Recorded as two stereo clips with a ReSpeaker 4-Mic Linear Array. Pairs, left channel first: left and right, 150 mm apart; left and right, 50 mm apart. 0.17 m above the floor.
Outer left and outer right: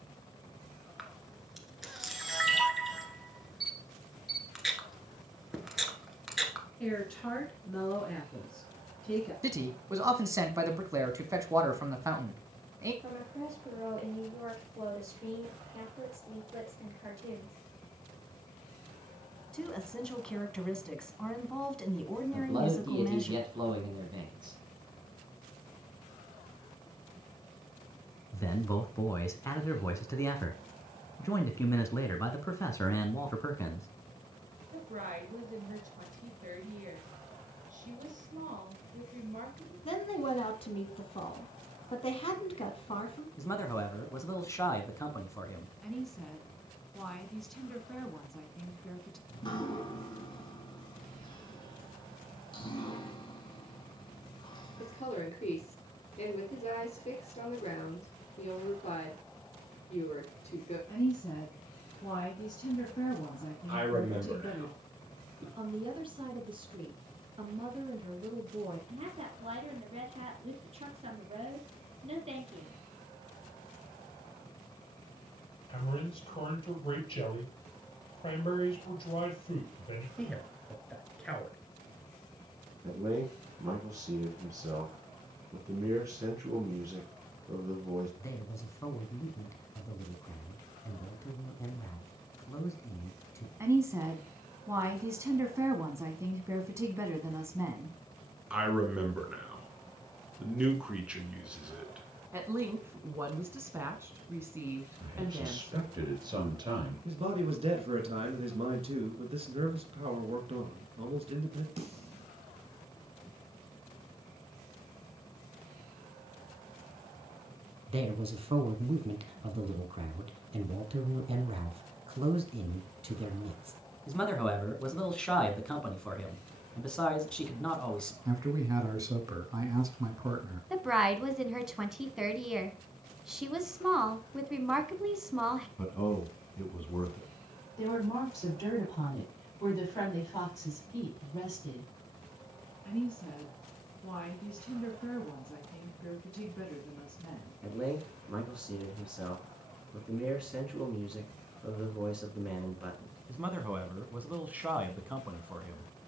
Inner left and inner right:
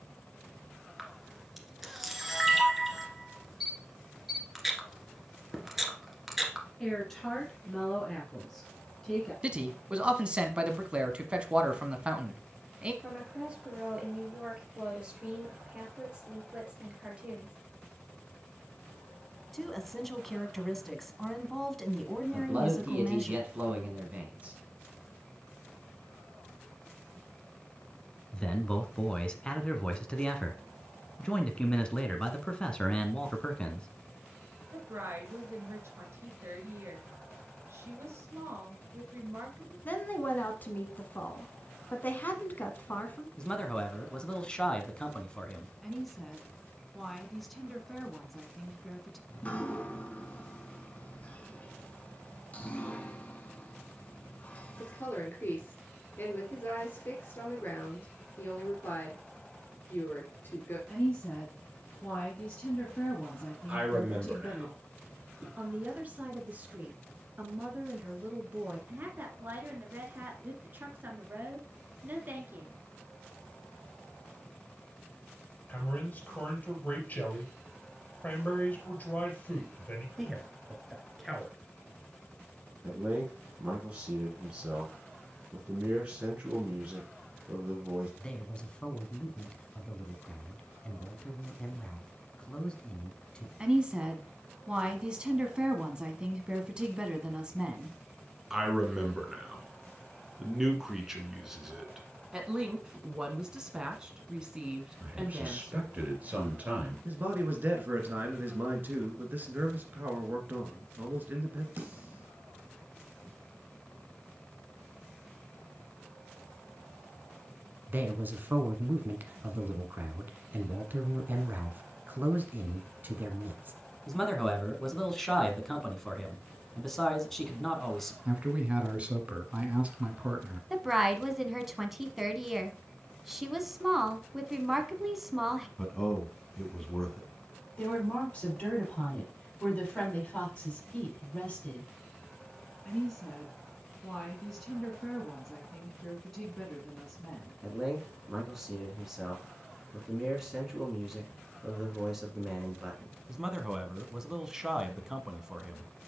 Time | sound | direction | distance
1.0 | a camera shutter | centre (ahead or behind) | 1.5 m
6.8 | a woman speaking | 5° left (ahead or behind) | 1.6 m
9.4 | a man speaking | 20° right (ahead or behind) | 1.0 m
13.0 | a woman speaking | 20° right (ahead or behind) | 3.5 m
19.5 | a woman speaking | 5° left (ahead or behind) | 1.1 m
22.3 | a man speaking | 30° right (ahead or behind) | 2 m
28.3 | a man speaking | 20° left (ahead or behind) | 1.3 m
34.7 | a woman speaking | 60° right (ahead or behind) | 2 m
39.9 | a woman speaking | 40° left (ahead or behind) | 1.4 m
43.4 | a man speaking | 20° left (ahead or behind) | 1.2 m
45.8 | a woman speaking | centre (ahead or behind) | 1.3 m
49.3 | dripping | 30° left (ahead or behind) | 1.3 m
54.8 | a woman speaking | 45° left (ahead or behind) | 2.5 m
60.9 | a woman speaking | 25° left (ahead or behind) | 1.9 m
63.7 | a man speaking | 25° right (ahead or behind) | 3 m
65.6 | a woman speaking | 35° right (ahead or behind) | 2 m
68.9 | a woman speaking | 40° right (ahead or behind) | 2 m
75.7 | a man speaking | 40° left (ahead or behind) | 3 m
80.2 | a man speaking | 5° left (ahead or behind) | 2.5 m
82.8 | a man speaking | 20° right (ahead or behind) | 2 m
88.2 | a man speaking | 20° left (ahead or behind) | 1.1 m
93.6 | a woman speaking | 20° right (ahead or behind) | 1.2 m
98.5 | a man speaking | 5° right (ahead or behind) | 1.8 m
102.3 | a woman speaking | 15° right (ahead or behind) | 1.3 m
105.0 | a man speaking | 30° right (ahead or behind) | 2.5 m
107.0 | a man speaking | 40° right (ahead or behind) | 1.9 m
111.8 | a snare drum | 40° right (ahead or behind) | 3 m
117.9 | a man speaking | 40° right (ahead or behind) | 1.4 m
124.1 | a man speaking | 5° left (ahead or behind) | 1.5 m
128.2 | a man speaking | 25° right (ahead or behind) | 1.5 m
130.7 | a woman speaking | 5° right (ahead or behind) | 1.1 m
135.8 | a man speaking | 10° left (ahead or behind) | 1.4 m
137.8 | a woman speaking | 20° left (ahead or behind) | 4.5 m
142.8 | a woman speaking | 10° left (ahead or behind) | 2 m
147.6 | a man speaking | 5° right (ahead or behind) | 2.5 m
153.3 | a man speaking | 10° right (ahead or behind) | 1.1 m